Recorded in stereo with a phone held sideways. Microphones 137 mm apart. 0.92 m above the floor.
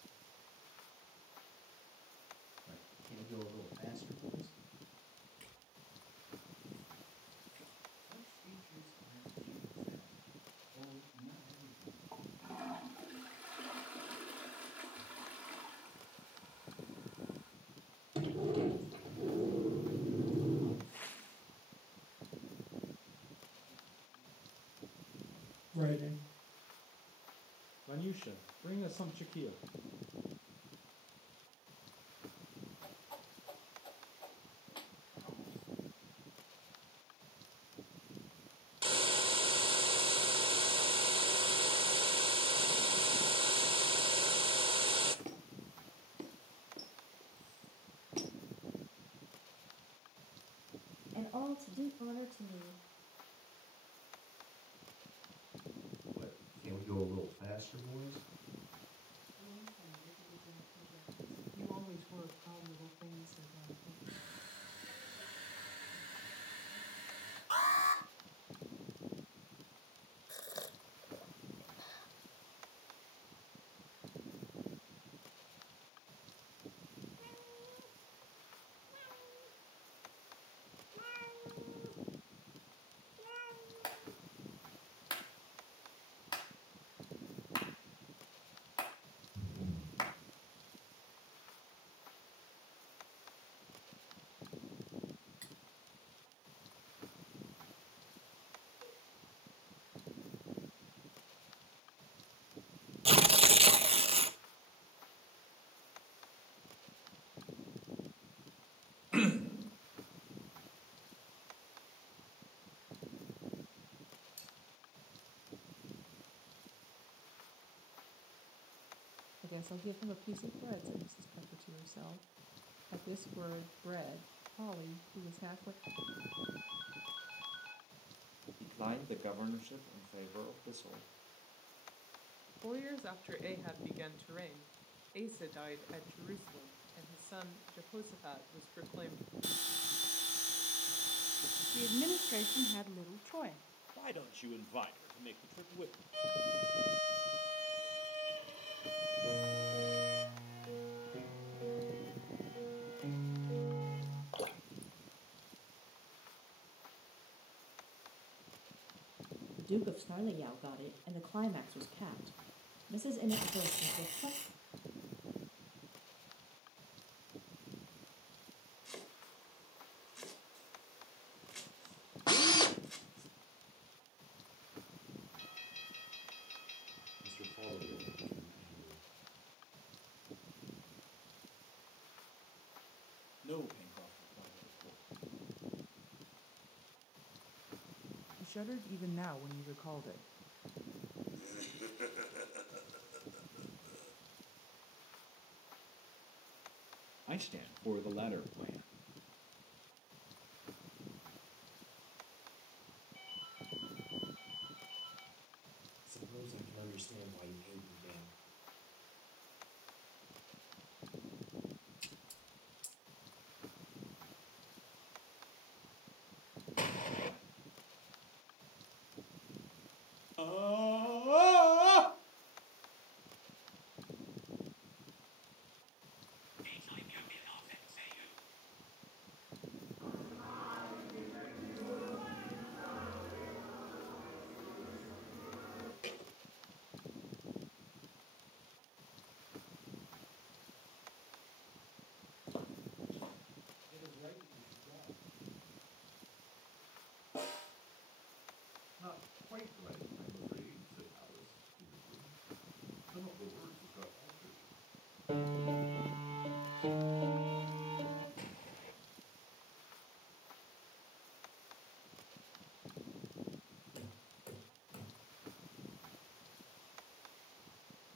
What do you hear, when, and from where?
2.7 s a man speaking: 25° right (ahead or behind), 7.5 m
5.4 s a clink: 65° right (ahead or behind), 9 m
8.0 s a man speaking: 55° right (ahead or behind), 6 m
12.1 s a toilet flushing: 10° right (ahead or behind), 2.5 m
18.1 s a sliding door: 40° right (ahead or behind), 2.5 m
20.9 s a whoosh: 15° left (ahead or behind), 0.8 m
23.2 s writing: 50° right (ahead or behind), 8 m
27.9 s a man speaking: 60° left (ahead or behind), 1.0 m
32.8 s a whoosh: 35° left (ahead or behind), 0.8 m
38.8 s a hiss: 40° right (ahead or behind), 0.8 m
45.2 s a squeak: 60° right (ahead or behind), 1.7 m
51.1 s a woman speaking: 55° right (ahead or behind), 1.5 m
56.2 s a man speaking: 15° right (ahead or behind), 8.5 m
59.4 s a woman speaking: 45° right (ahead or behind), 6.5 m
61.5 s a woman speaking: 15° right (ahead or behind), 2.5 m
64.0 s crushing: 40° right (ahead or behind), 7.5 m
67.5 s an alarm: 60° left (ahead or behind), 3.5 m
70.3 s a gasp: 30° left (ahead or behind), 0.7 m
77.2 s a cat meowing: 75° right (ahead or behind), 1.5 m
83.8 s a clap: 30° left (ahead or behind), 2.0 m
89.3 s breathing: 80° right, 4 m
95.4 s cutlery clinking: 65° right (ahead or behind), 0.9 m
98.8 s a cowbell: 45° right (ahead or behind), 8 m
103.0 s tearing paper: 45° right (ahead or behind), 0.5 m
109.1 s throat clearing: 5° right (ahead or behind), 1.2 m
114.4 s cutlery clinking: 15° right (ahead or behind), 2 m
119.4 s a woman speaking: 35° right (ahead or behind), 0.8 m
125.8 s a ringtone: 5° right (ahead or behind), 3.5 m
128.6 s a man speaking: 55° right (ahead or behind), 1.3 m
132.6 s a woman speaking: 10° right (ahead or behind), 1.1 m
139.4 s a bell: 60° right (ahead or behind), 2 m
141.7 s a woman speaking: 15° left (ahead or behind), 0.7 m
144.0 s a man speaking: 55° left (ahead or behind), 0.8 m
146.1 s a violin: 60° right (ahead or behind), 1.4 m
149.2 s a piano: 75° right (ahead or behind), 3 m
154.3 s dripping: 50° left (ahead or behind), 1.1 m
159.6 s a woman speaking: 45° right (ahead or behind), 1.0 m
163.3 s tearing paper: 65° right (ahead or behind), 2 m
168.8 s chopping: 5° left (ahead or behind), 2.5 m
172.3 s a drill: 30° left (ahead or behind), 1.2 m
175.4 s a bell: 55° left (ahead or behind), 1.1 m
177.2 s a man speaking: 65° right (ahead or behind), 2.5 m
183.4 s a man speaking: 55° left (ahead or behind), 1.4 m
188.4 s a woman speaking: 20° left (ahead or behind), 0.6 m
191.4 s laughter: 60° left (ahead or behind), 1.6 m
197.3 s a man speaking: 60° right (ahead or behind), 1.2 m
203.1 s a ringtone: 45° right (ahead or behind), 7.5 m
206.1 s a man speaking: 65° right (ahead or behind), 3 m
212.0 s a splash: 75° left (ahead or behind), 1.4 m
216.8 s an explosion: 70° left (ahead or behind), 1.2 m
220.4 s a scream: 55° left (ahead or behind), 1.8 m
226.6 s whispering: 70° left (ahead or behind), 1.6 m
230.0 s singing: 25° right (ahead or behind), 9 m
236.0 s a thud: 70° left (ahead or behind), 1.8 m
242.5 s footsteps: 40° left (ahead or behind), 1.5 m
243.9 s a man speaking: 70° right (ahead or behind), 6.5 m
247.3 s a snare drum: 15° left (ahead or behind), 4 m
249.0 s a man speaking: 20° right (ahead or behind), 9.5 m
255.3 s a piano: 45° right (ahead or behind), 1.4 m
258.4 s an explosion: 80° left, 1.2 m
264.0 s knocking: 40° left (ahead or behind), 4 m